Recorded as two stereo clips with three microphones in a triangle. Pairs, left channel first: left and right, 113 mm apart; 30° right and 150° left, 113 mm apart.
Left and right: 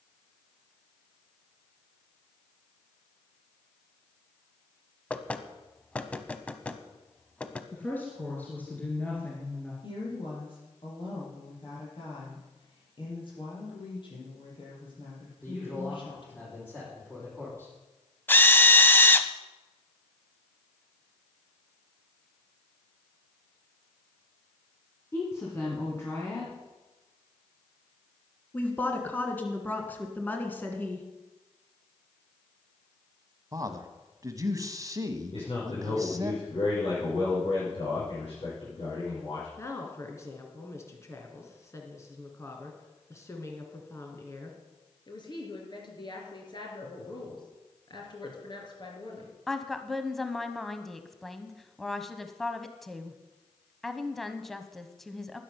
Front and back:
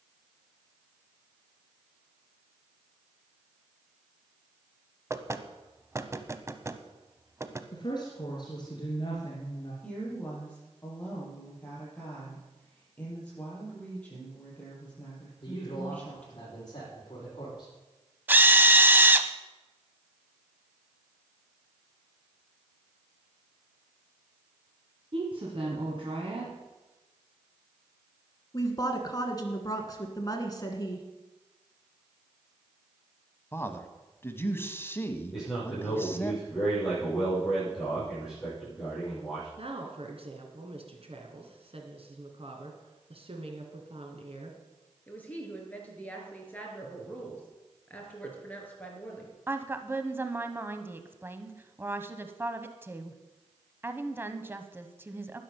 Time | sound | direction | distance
5.1 | knocking | 150° left | 0.8 m
7.7 | a woman speaking | 15° left | 3 m
9.8 | a woman speaking | 50° left | 6.5 m
15.4 | a man speaking | 20° left | 7.5 m
18.3 | a drill | 115° left | 0.8 m
25.1 | a woman speaking | 150° left | 2.5 m
28.5 | a woman speaking | 20° left | 2 m
33.5 | a man speaking | 80° right | 1.2 m
35.3 | a man speaking | 65° left | 9 m
39.6 | a woman speaking | 150° left | 2.5 m
45.1 | a woman speaking | 45° left | 3.5 m
49.5 | a woman speaking | 175° left | 1.0 m